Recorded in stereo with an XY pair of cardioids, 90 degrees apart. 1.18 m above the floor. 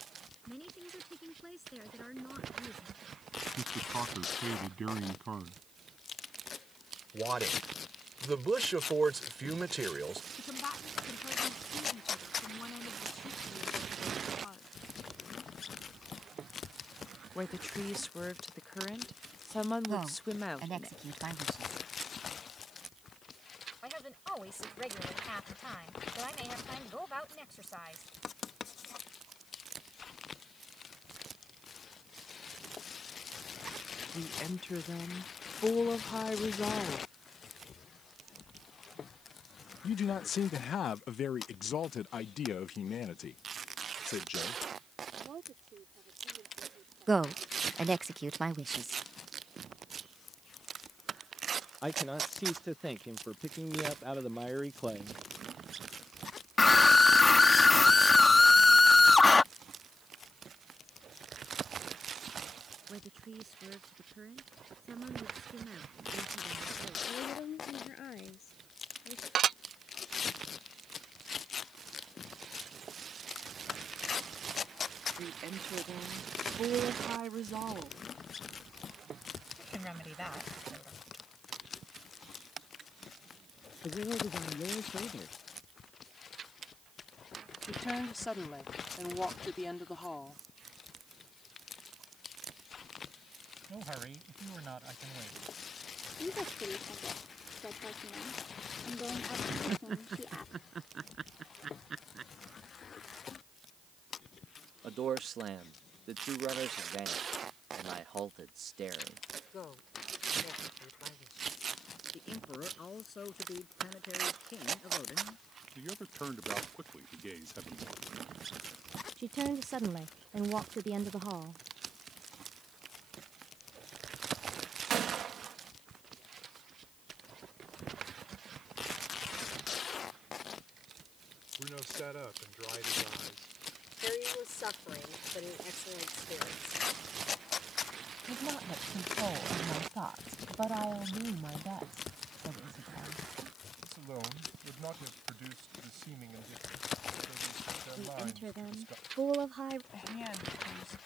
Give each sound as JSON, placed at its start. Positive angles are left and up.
{"t": 0.5, "sound": "a woman speaking", "azimuth_deg": 0}
{"t": 3.6, "sound": "a man speaking", "azimuth_deg": -40}
{"t": 7.1, "sound": "a man speaking", "azimuth_deg": -30}
{"t": 10.4, "sound": "a woman speaking", "azimuth_deg": 45}
{"t": 17.4, "sound": "a woman speaking", "azimuth_deg": 15}
{"t": 19.9, "sound": "a woman speaking", "azimuth_deg": -50}
{"t": 23.8, "sound": "a woman speaking", "azimuth_deg": 0}
{"t": 28.2, "sound": "writing", "azimuth_deg": 60}
{"t": 34.1, "sound": "a woman speaking", "azimuth_deg": 35}
{"t": 39.8, "sound": "a man speaking", "azimuth_deg": 65}
{"t": 45.2, "sound": "a woman speaking", "azimuth_deg": -60}
{"t": 47.1, "sound": "a woman speaking", "azimuth_deg": -25}
{"t": 51.8, "sound": "a man speaking", "azimuth_deg": -5}
{"t": 56.6, "sound": "a scream", "azimuth_deg": 30}
{"t": 62.9, "sound": "a woman speaking", "azimuth_deg": -40}
{"t": 67.1, "sound": "a woman speaking", "azimuth_deg": 70}
{"t": 69.3, "sound": "dishes clattering", "azimuth_deg": -65}
{"t": 75.2, "sound": "a woman speaking", "azimuth_deg": -70}
{"t": 79.6, "sound": "a woman speaking", "azimuth_deg": 5}
{"t": 83.8, "sound": "a man speaking", "azimuth_deg": 40}
{"t": 87.6, "sound": "a woman speaking", "azimuth_deg": 15}
{"t": 93.7, "sound": "a man speaking", "azimuth_deg": -40}
{"t": 96.2, "sound": "a woman speaking", "azimuth_deg": 25}
{"t": 99.5, "sound": "laughter", "azimuth_deg": -45}
{"t": 104.8, "sound": "a man speaking", "azimuth_deg": -65}
{"t": 109.5, "sound": "a woman speaking", "azimuth_deg": 60}
{"t": 112.1, "sound": "a man speaking", "azimuth_deg": 45}
{"t": 115.8, "sound": "a man speaking", "azimuth_deg": -15}
{"t": 119.2, "sound": "a woman speaking", "azimuth_deg": -45}
{"t": 124.9, "sound": "a gunshot", "azimuth_deg": -65}
{"t": 131.6, "sound": "a man speaking", "azimuth_deg": -40}
{"t": 134.0, "sound": "a woman speaking", "azimuth_deg": 60}
{"t": 138.2, "sound": "a woman speaking", "azimuth_deg": -30}
{"t": 143.8, "sound": "a man speaking", "azimuth_deg": -70}
{"t": 148.0, "sound": "a woman speaking", "azimuth_deg": -50}
{"t": 149.9, "sound": "a woman speaking", "azimuth_deg": 45}